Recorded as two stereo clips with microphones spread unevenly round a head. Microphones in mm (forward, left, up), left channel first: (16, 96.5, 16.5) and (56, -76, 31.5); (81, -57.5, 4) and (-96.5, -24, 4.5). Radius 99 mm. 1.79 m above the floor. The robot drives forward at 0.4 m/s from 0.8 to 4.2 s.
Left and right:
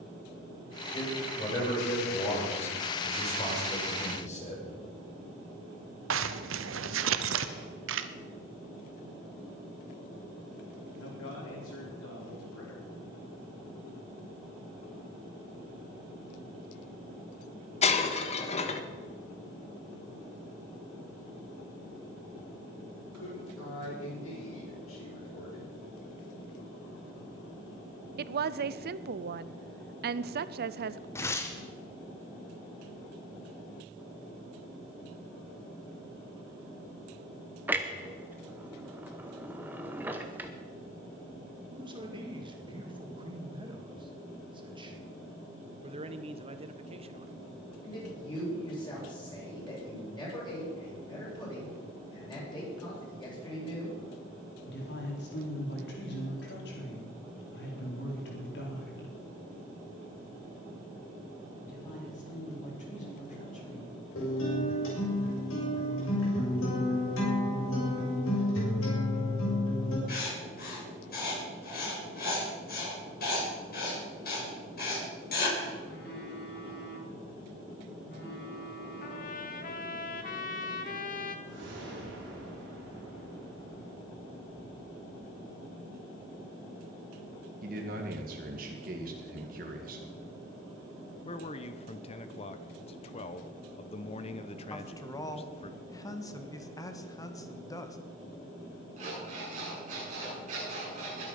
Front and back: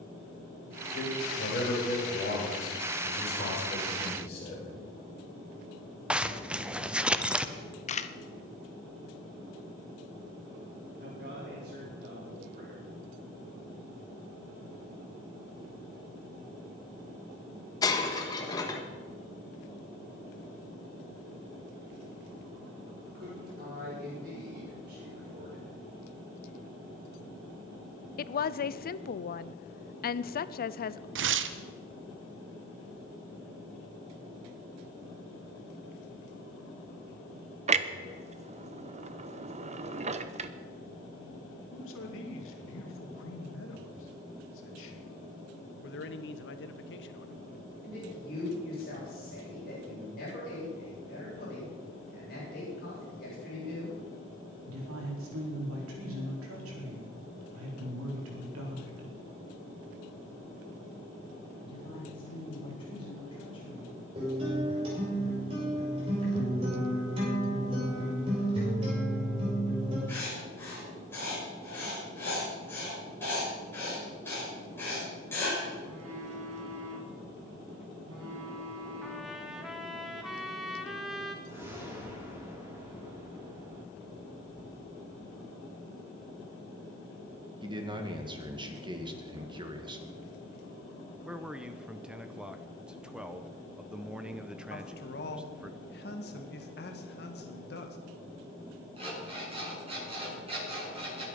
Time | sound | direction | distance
0.9 | a man speaking | 45° left | 7 m
6.1 | a zipper | 105° right | 0.8 m
7.9 | a camera shutter | 65° right | 0.9 m
11.0 | a man speaking | 115° left | 4.5 m
17.8 | breaking glass | 55° left | 1.2 m
23.1 | a man speaking | 115° left | 4.5 m
28.2 | a woman speaking | 50° right | 0.6 m
31.1 | tearing paper | 175° right | 0.8 m
37.7 | a clunk | 150° right | 0.8 m
41.7 | a man speaking | 15° right | 2.5 m
45.8 | a man speaking | 20° right | 1.2 m
47.8 | a man speaking | 40° left | 8 m
54.7 | a woman speaking | 145° left | 4 m
61.6 | a woman speaking | 55° left | 8 m
64.2 | a guitar | 105° left | 6 m
70.1 | writing | 70° left | 6.5 m
75.9 | a phone buzzing | 145° left | 3 m
79.0 | a trumpet | 80° left | 1.3 m
81.5 | a whoosh | 115° right | 4.5 m
87.6 | a man speaking | 125° right | 2 m
91.2 | a man speaking | 90° left | 0.7 m
94.7 | a man speaking | 30° left | 1.7 m
99.0 | an alarm clock | 130° right | 8.5 m